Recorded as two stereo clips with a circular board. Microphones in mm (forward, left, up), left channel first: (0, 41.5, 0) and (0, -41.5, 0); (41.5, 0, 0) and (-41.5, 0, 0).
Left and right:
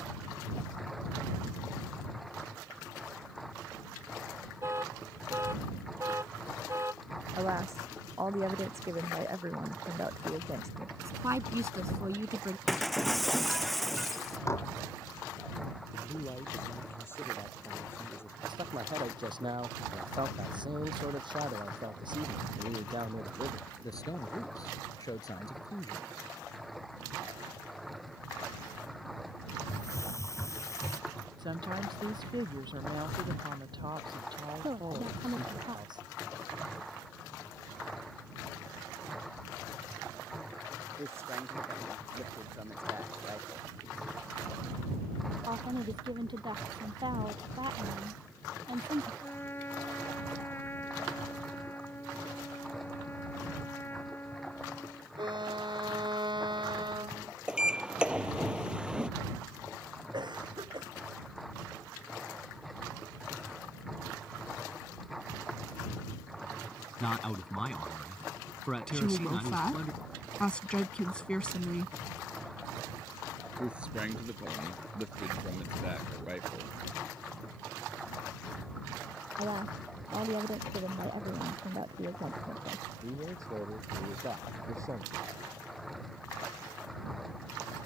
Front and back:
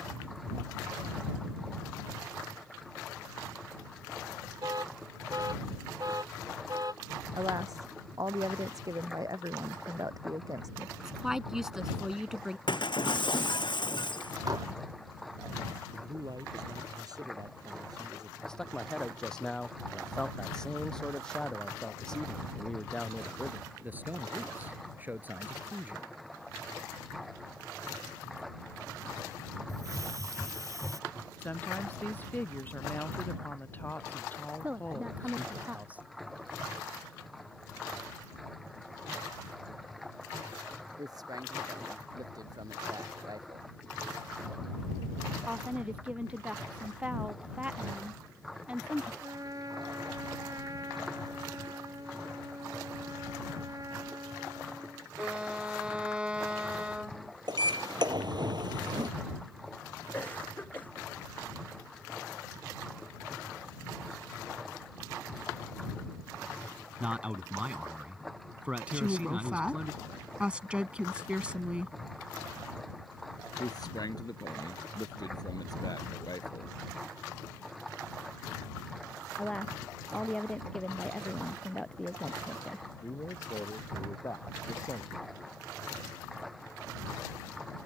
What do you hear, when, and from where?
4.6 s an alarm: 140° right
7.3 s a woman speaking: 140° right
11.0 s a woman speaking: 100° right
12.7 s breaking glass: straight ahead
14.5 s dishes clattering: 145° left
15.9 s a man speaking: 150° left
18.4 s a man speaking: 80° right
23.8 s a man speaking: 115° left
29.7 s a hiss: 140° left
31.4 s a woman speaking: 65° right
34.6 s a woman speaking: 110° right
41.0 s a man speaking: 145° right
45.5 s a woman speaking: 105° right
49.2 s a trumpet: 150° left
55.2 s a violin: 105° right
57.5 s a sliding door: 165° right
60.1 s a cough: 70° right
67.0 s a man speaking: 150° left
68.9 s a woman speaking: 140° left
73.6 s a man speaking: 15° right
79.4 s a woman speaking: 80° right
83.0 s a man speaking: 45° right